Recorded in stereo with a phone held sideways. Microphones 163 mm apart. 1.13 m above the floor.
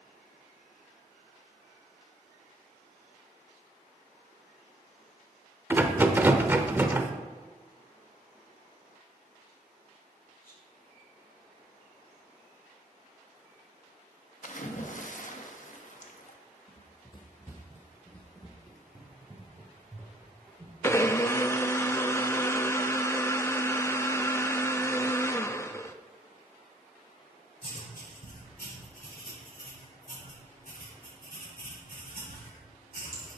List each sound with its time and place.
5.7 s a rattle: 15° right (ahead or behind), 0.8 m
10.4 s whispering: 75° left (ahead or behind), 3 m
14.4 s a splash: 55° left (ahead or behind), 1.1 m
16.7 s running footsteps: 35° left (ahead or behind), 1.6 m; by 20.7 s 15° right (ahead or behind), 3 m
20.8 s a blender: 15° left (ahead or behind), 0.5 m
27.6 s writing: 85° left, 4.5 m